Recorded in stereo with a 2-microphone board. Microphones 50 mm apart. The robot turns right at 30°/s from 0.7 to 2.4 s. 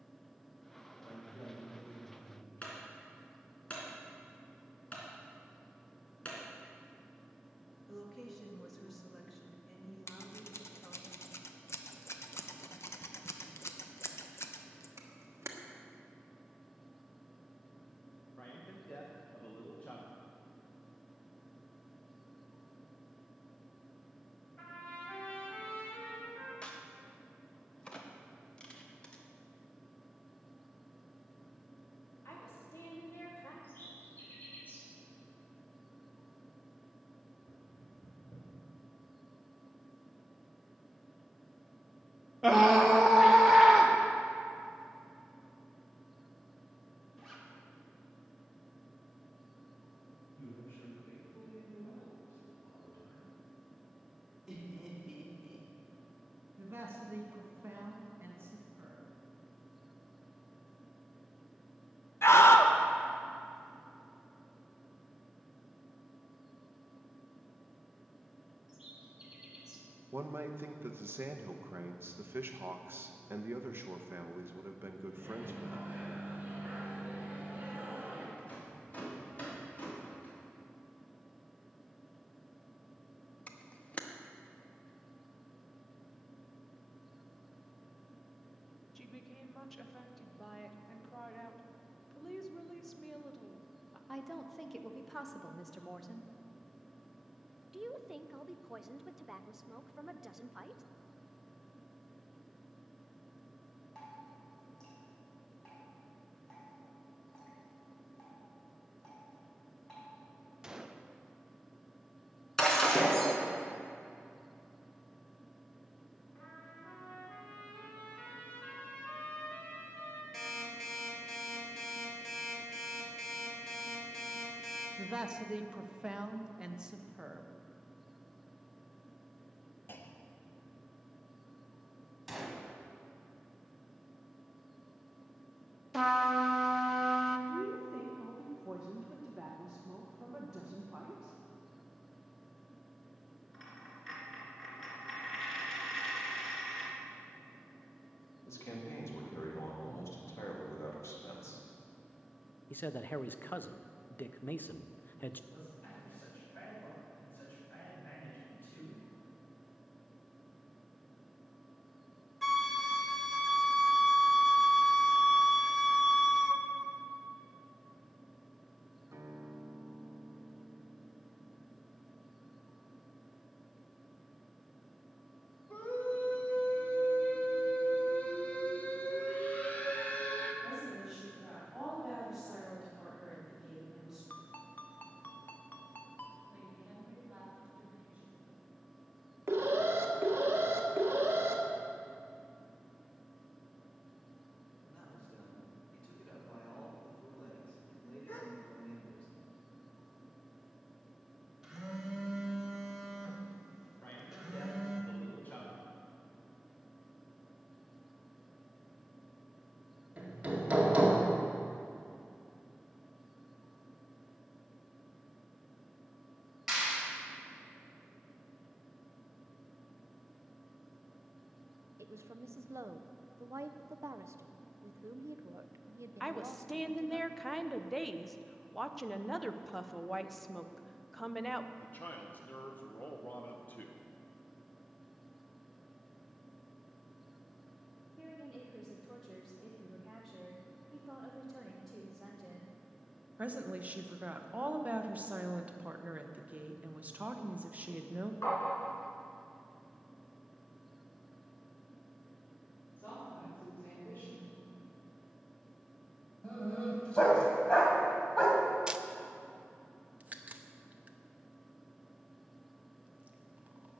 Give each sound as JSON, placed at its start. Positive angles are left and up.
{"t": 1.0, "sound": "a man speaking", "azimuth_deg": 60, "distance_m": 3.0}
{"t": 2.6, "sound": "a clunk", "side_deg": 30, "distance_m": 3.0}
{"t": 7.9, "sound": "a woman speaking", "side_deg": 0, "distance_m": 1.7}
{"t": 10.1, "sound": "scissors", "side_deg": 70, "distance_m": 0.8}
{"t": 15.0, "sound": "a camera shutter", "side_deg": -80, "distance_m": 1.2}
{"t": 18.4, "sound": "a man speaking", "side_deg": 30, "distance_m": 1.4}
{"t": 24.6, "sound": "a trumpet", "side_deg": 25, "distance_m": 3.0}
{"t": 26.6, "sound": "a crack", "side_deg": 20, "distance_m": 1.4}
{"t": 32.2, "sound": "a woman speaking", "side_deg": 60, "distance_m": 3.0}
{"t": 33.6, "sound": "a bird", "side_deg": 45, "distance_m": 3.5}
{"t": 37.5, "sound": "knocking", "side_deg": 85, "distance_m": 2.5}
{"t": 42.4, "sound": "a scream", "side_deg": -5, "distance_m": 0.8}
{"t": 47.2, "sound": "a zipper", "side_deg": 5, "distance_m": 2.5}
{"t": 50.3, "sound": "a man speaking", "side_deg": 45, "distance_m": 6.0}
{"t": 54.5, "sound": "laughter", "side_deg": -10, "distance_m": 2.5}
{"t": 56.6, "sound": "a man speaking", "side_deg": -55, "distance_m": 2.5}
{"t": 62.2, "sound": "a scream", "side_deg": 65, "distance_m": 0.9}
{"t": 68.7, "sound": "a bird", "side_deg": -15, "distance_m": 2.0}
{"t": 70.1, "sound": "a man speaking", "side_deg": -55, "distance_m": 0.9}
{"t": 75.1, "sound": "a microwave", "side_deg": -35, "distance_m": 3.5}
{"t": 78.4, "sound": "a rattle", "side_deg": 35, "distance_m": 3.0}
{"t": 83.5, "sound": "a camera shutter", "side_deg": 30, "distance_m": 0.8}
{"t": 89.0, "sound": "a woman speaking", "side_deg": 5, "distance_m": 1.1}
{"t": 94.1, "sound": "a woman speaking", "side_deg": 5, "distance_m": 1.0}
{"t": 97.7, "sound": "a woman speaking", "side_deg": -10, "distance_m": 0.6}
{"t": 104.0, "sound": "dripping", "side_deg": 15, "distance_m": 5.5}
{"t": 110.6, "sound": "a gunshot", "side_deg": -10, "distance_m": 0.6}
{"t": 112.6, "sound": "breaking glass", "side_deg": 15, "distance_m": 3.0}
{"t": 116.3, "sound": "a trumpet", "side_deg": 35, "distance_m": 2.5}
{"t": 120.3, "sound": "an alarm clock", "side_deg": 5, "distance_m": 3.5}
{"t": 125.0, "sound": "a man speaking", "side_deg": -20, "distance_m": 1.0}
{"t": 129.9, "sound": "a clunk", "side_deg": 45, "distance_m": 0.8}
{"t": 132.3, "sound": "a gunshot", "side_deg": 0, "distance_m": 1.4}
{"t": 135.9, "sound": "a trumpet", "side_deg": -5, "distance_m": 1.0}
{"t": 137.5, "sound": "a woman speaking", "side_deg": -15, "distance_m": 1.3}
{"t": 143.5, "sound": "a dropped coin", "side_deg": 10, "distance_m": 3.5}
{"t": 148.5, "sound": "a man speaking", "side_deg": 85, "distance_m": 2.5}
{"t": 152.7, "sound": "a man speaking", "side_deg": 40, "distance_m": 0.5}
{"t": 155.5, "sound": "a man speaking", "side_deg": 45, "distance_m": 5.5}
{"t": 162.4, "sound": "a flute", "side_deg": 5, "distance_m": 1.0}
{"t": 169.1, "sound": "a guitar", "side_deg": -70, "distance_m": 1.0}
{"t": 175.7, "sound": "a scream", "side_deg": 35, "distance_m": 2.0}
{"t": 180.6, "sound": "a woman speaking", "side_deg": -5, "distance_m": 4.0}
{"t": 184.3, "sound": "a ringtone", "side_deg": 40, "distance_m": 0.9}
{"t": 186.5, "sound": "a woman speaking", "side_deg": -25, "distance_m": 5.0}
{"t": 189.5, "sound": "an alarm", "side_deg": -65, "distance_m": 1.4}
{"t": 194.8, "sound": "a man speaking", "side_deg": 20, "distance_m": 4.5}
{"t": 198.3, "sound": "a gasp", "side_deg": 45, "distance_m": 1.5}
{"t": 201.6, "sound": "a phone buzzing", "side_deg": -10, "distance_m": 1.6}
{"t": 204.0, "sound": "a man speaking", "side_deg": 40, "distance_m": 4.5}
{"t": 210.2, "sound": "hammering", "side_deg": -30, "distance_m": 1.9}
{"t": 216.7, "sound": "a clap", "side_deg": -5, "distance_m": 4.5}
{"t": 222.0, "sound": "a woman speaking", "side_deg": -80, "distance_m": 0.7}
{"t": 226.2, "sound": "a woman speaking", "side_deg": 5, "distance_m": 0.7}
{"t": 231.8, "sound": "a man speaking", "side_deg": 40, "distance_m": 1.3}
{"t": 238.2, "sound": "a woman speaking", "side_deg": 0, "distance_m": 1.0}
{"t": 243.4, "sound": "a woman speaking", "side_deg": -35, "distance_m": 1.1}
{"t": 248.4, "sound": "tapping", "side_deg": 70, "distance_m": 3.5}
{"t": 253.0, "sound": "a woman speaking", "side_deg": 45, "distance_m": 4.5}
{"t": 256.4, "sound": "a dog barking", "side_deg": 20, "distance_m": 2.5}
{"t": 258.9, "sound": "a camera shutter", "side_deg": -20, "distance_m": 0.5}
{"t": 260.2, "sound": "a crack", "side_deg": -35, "distance_m": 0.7}